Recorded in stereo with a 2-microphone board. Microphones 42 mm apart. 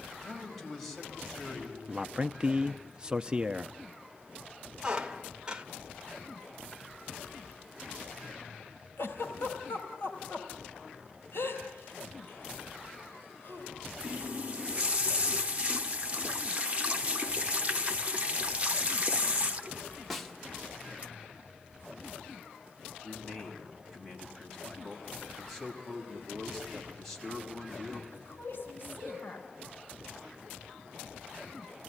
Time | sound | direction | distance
0.2 | a man speaking | 5° left (ahead or behind) | 5 m
1.9 | a man speaking | 20° right (ahead or behind) | 0.5 m
4.8 | a squeak | 20° right (ahead or behind) | 1.3 m
9.0 | a giggle | 70° left (ahead or behind) | 4 m
14.0 | a running tap | 30° right (ahead or behind) | 1.4 m
20.1 | a snare drum | centre (ahead or behind) | 1.6 m
23.0 | a man speaking | 5° left (ahead or behind) | 4.5 m
28.1 | a woman speaking | 60° left (ahead or behind) | 6 m